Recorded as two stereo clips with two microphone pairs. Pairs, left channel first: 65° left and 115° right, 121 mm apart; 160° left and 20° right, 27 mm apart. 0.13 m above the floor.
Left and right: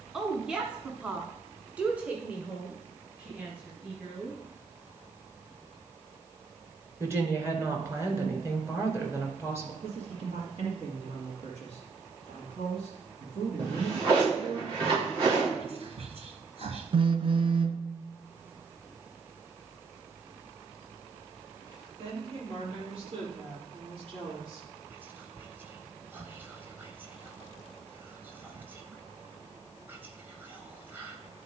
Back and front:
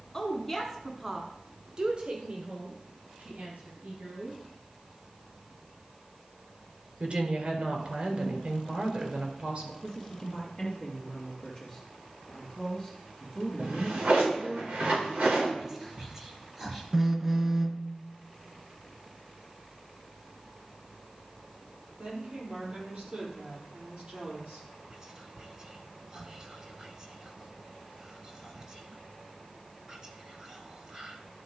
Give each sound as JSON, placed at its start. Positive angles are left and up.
{"t": 0.1, "sound": "a woman speaking", "azimuth_deg": 165, "distance_m": 1.1}
{"t": 7.0, "sound": "a woman speaking", "azimuth_deg": -55, "distance_m": 1.9}
{"t": 9.8, "sound": "a man speaking", "azimuth_deg": -135, "distance_m": 2.5}
{"t": 13.6, "sound": "a drawer", "azimuth_deg": -65, "distance_m": 4.5}
{"t": 15.6, "sound": "whispering", "azimuth_deg": -105, "distance_m": 2.5}
{"t": 16.9, "sound": "a phone buzzing", "azimuth_deg": -100, "distance_m": 0.5}
{"t": 22.0, "sound": "a woman speaking", "azimuth_deg": -80, "distance_m": 4.5}
{"t": 24.9, "sound": "whispering", "azimuth_deg": -60, "distance_m": 1.2}